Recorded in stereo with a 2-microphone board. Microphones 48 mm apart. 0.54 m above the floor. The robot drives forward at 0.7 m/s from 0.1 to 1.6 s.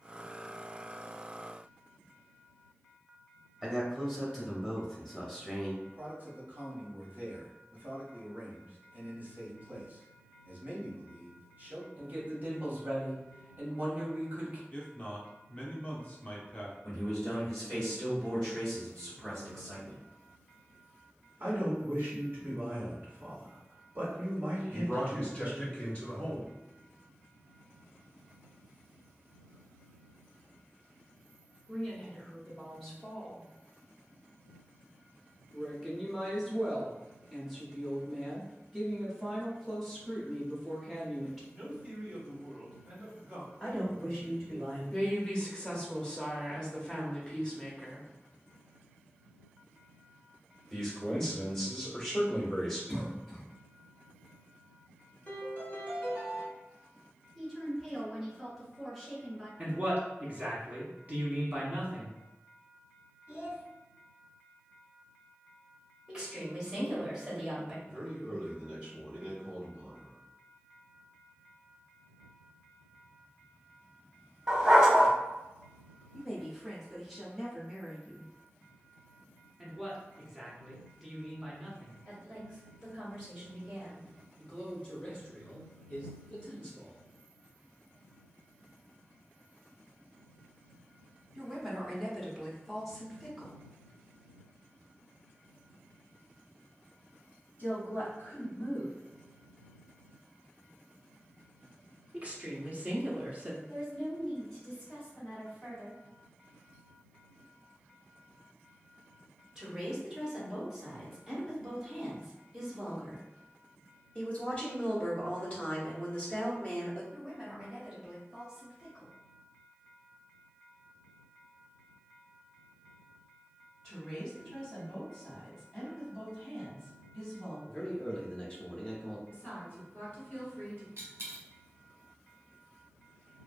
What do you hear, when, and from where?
3.6 s a man speaking: 5° left (ahead or behind), 0.6 m
5.8 s a man speaking: 35° right (ahead or behind), 0.8 m
12.0 s a man speaking: 40° right (ahead or behind), 0.9 m
14.7 s a man speaking: 30° left (ahead or behind), 0.7 m
16.8 s a man speaking: 15° left (ahead or behind), 1.9 m
21.4 s a man speaking: 40° right (ahead or behind), 1.6 m
24.7 s a man speaking: 30° left (ahead or behind), 1.0 m
31.7 s a woman speaking: 5° left (ahead or behind), 0.9 m
35.5 s a woman speaking: 5° left (ahead or behind), 0.7 m
41.5 s a man speaking: 25° right (ahead or behind), 1.0 m
43.6 s a man speaking: 5° left (ahead or behind), 1.9 m
44.9 s a woman speaking: 20° left (ahead or behind), 0.8 m
50.7 s a man speaking: 15° left (ahead or behind), 1.8 m
52.9 s a cough: centre (ahead or behind), 0.9 m
55.3 s a piano: 40° left (ahead or behind), 1.0 m
57.4 s a woman speaking: 5° left (ahead or behind), 1.2 m
59.6 s a man speaking: 35° right (ahead or behind), 1.0 m
63.3 s a child speaking: 65° left (ahead or behind), 1.0 m
66.1 s a woman speaking: 10° right (ahead or behind), 1.0 m
67.8 s a man speaking: 20° right (ahead or behind), 1.3 m
74.5 s a dog barking: 10° right (ahead or behind), 0.8 m
76.1 s a woman speaking: centre (ahead or behind), 0.6 m
79.6 s a man speaking: 5° right (ahead or behind), 0.8 m
82.0 s a woman speaking: 15° right (ahead or behind), 1.7 m
84.4 s a man speaking: 30° left (ahead or behind), 1.5 m
91.3 s a woman speaking: 5° left (ahead or behind), 0.8 m
97.6 s a woman speaking: 45° left (ahead or behind), 1.4 m
102.1 s a woman speaking: 35° right (ahead or behind), 0.7 m
103.7 s a woman speaking: 15° left (ahead or behind), 1.9 m
109.5 s a woman speaking: 10° right (ahead or behind), 1.0 m
114.2 s a woman speaking: 30° left (ahead or behind), 1.0 m
117.1 s a woman speaking: 15° right (ahead or behind), 0.9 m
123.8 s a woman speaking: 15° left (ahead or behind), 1.9 m
127.7 s a man speaking: 20° left (ahead or behind), 0.6 m
129.3 s a woman speaking: 40° left (ahead or behind), 1.9 m
131.0 s a dropped coin: 60° right (ahead or behind), 0.8 m